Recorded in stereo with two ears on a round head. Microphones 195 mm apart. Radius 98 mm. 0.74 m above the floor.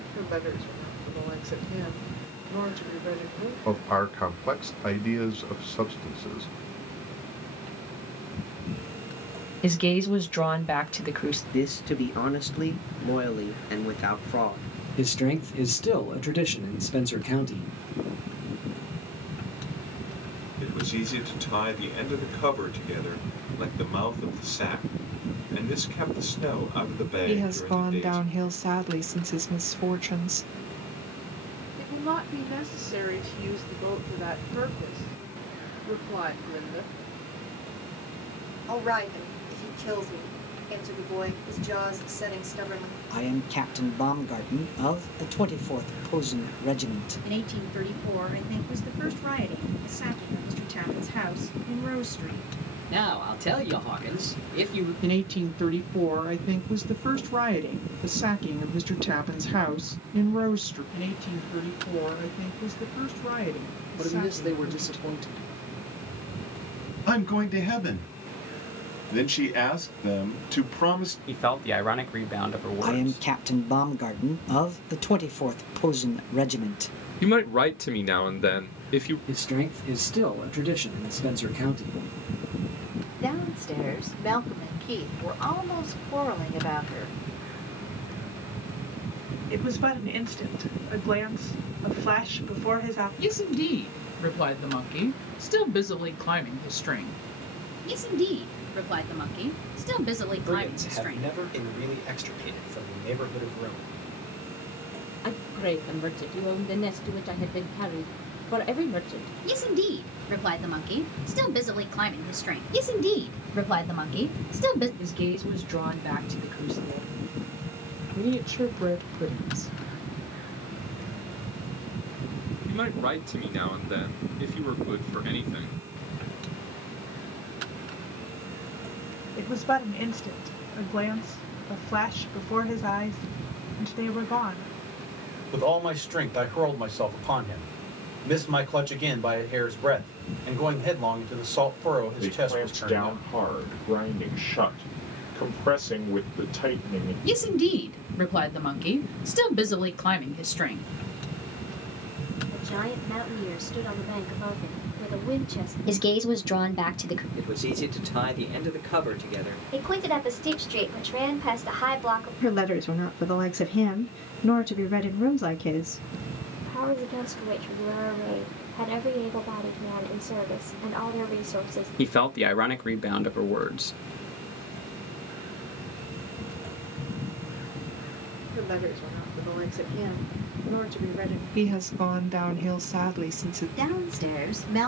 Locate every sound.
0.1 s a woman speaking: 45° right (ahead or behind), 1.8 m
3.6 s a man speaking: 5° left (ahead or behind), 0.9 m
9.6 s a woman speaking: 5° left (ahead or behind), 0.8 m
11.5 s a man speaking: 50° left (ahead or behind), 0.8 m
15.0 s a man speaking: 30° left (ahead or behind), 0.9 m
20.6 s a man speaking: 30° left (ahead or behind), 1.7 m
27.3 s a woman speaking: 30° right (ahead or behind), 0.5 m
31.8 s a woman speaking: 20° right (ahead or behind), 2 m
38.7 s a woman speaking: 15° right (ahead or behind), 2 m
43.1 s a man speaking: 30° left (ahead or behind), 0.6 m
47.2 s a woman speaking: 40° right (ahead or behind), 1.7 m
52.9 s a man speaking: 35° right (ahead or behind), 1.5 m
55.0 s a woman speaking: 25° right (ahead or behind), 0.8 m
60.9 s a woman speaking: 30° left (ahead or behind), 1.1 m
64.0 s a man speaking: 25° right (ahead or behind), 1.4 m
67.1 s a man speaking: 45° left (ahead or behind), 1.3 m
71.3 s a man speaking: 10° left (ahead or behind), 0.9 m
72.8 s a man speaking: 30° left (ahead or behind), 0.5 m
77.2 s a man speaking: 45° left (ahead or behind), 0.5 m
79.3 s a man speaking: 25° right (ahead or behind), 1.7 m
83.2 s a woman speaking: 10° left (ahead or behind), 1.6 m
89.5 s a woman speaking: 55° right (ahead or behind), 2 m
93.2 s a woman speaking: 45° left (ahead or behind), 0.7 m
97.8 s a woman speaking: 30° right (ahead or behind), 1.0 m
100.4 s a man speaking: 35° right (ahead or behind), 2 m
105.2 s a woman speaking: 20° left (ahead or behind), 0.6 m
109.5 s a woman speaking: 35° right (ahead or behind), 1.4 m
112.7 s a woman speaking: 10° left (ahead or behind), 0.8 m
115.0 s a woman speaking: 45° right (ahead or behind), 1.2 m
118.2 s a woman speaking: 15° right (ahead or behind), 0.6 m
122.7 s a man speaking: 55° right (ahead or behind), 1.1 m
129.4 s a woman speaking: 15° left (ahead or behind), 1.3 m
135.5 s a man speaking: 20° right (ahead or behind), 2.5 m
142.2 s a man speaking: 20° left (ahead or behind), 1.3 m
147.2 s a woman speaking: 35° left (ahead or behind), 1.1 m
152.5 s a woman speaking: 20° right (ahead or behind), 1.8 m
155.9 s a woman speaking: 20° left (ahead or behind), 0.8 m
157.4 s a man speaking: 30° right (ahead or behind), 2.0 m
159.7 s a woman speaking: 20° right (ahead or behind), 2.5 m
162.4 s a woman speaking: 50° left (ahead or behind), 0.9 m
166.7 s a woman speaking: 30° right (ahead or behind), 1.9 m
172.0 s a man speaking: 45° left (ahead or behind), 0.5 m
178.5 s a woman speaking: 35° right (ahead or behind), 1.9 m
181.6 s a woman speaking: 35° right (ahead or behind), 0.7 m
183.8 s a woman speaking: 40° right (ahead or behind), 1.5 m